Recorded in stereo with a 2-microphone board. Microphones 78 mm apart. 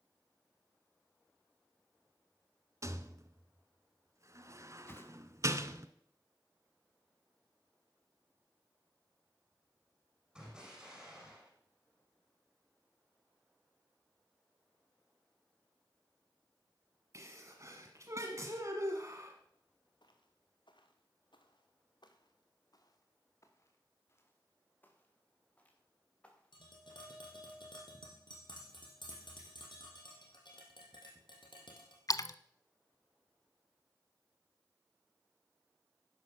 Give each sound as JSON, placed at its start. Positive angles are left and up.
{"t": 2.8, "sound": "a rattle", "side_deg": -40, "distance_m": 0.8}
{"t": 4.9, "sound": "a whoosh", "side_deg": 30, "distance_m": 0.6}
{"t": 10.3, "sound": "an explosion", "side_deg": -10, "distance_m": 7.0}
{"t": 17.1, "sound": "a sneeze", "side_deg": -40, "distance_m": 1.3}
{"t": 20.0, "sound": "footsteps", "side_deg": 75, "distance_m": 2.0}
{"t": 26.5, "sound": "tapping", "side_deg": 80, "distance_m": 3.5}
{"t": 32.1, "sound": "a splash", "side_deg": 50, "distance_m": 0.5}